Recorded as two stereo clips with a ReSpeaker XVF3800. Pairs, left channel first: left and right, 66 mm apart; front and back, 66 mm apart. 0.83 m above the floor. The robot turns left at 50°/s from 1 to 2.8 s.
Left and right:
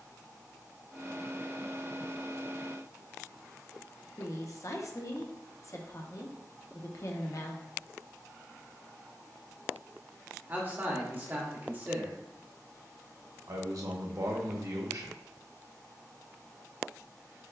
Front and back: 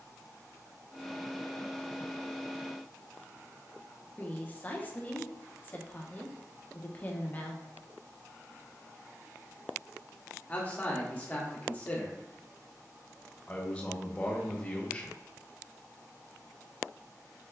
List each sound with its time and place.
4.2 s a woman speaking: 60° left, 0.7 m
10.5 s a man speaking: 50° right, 1.0 m
13.5 s a man speaking: 70° right, 0.9 m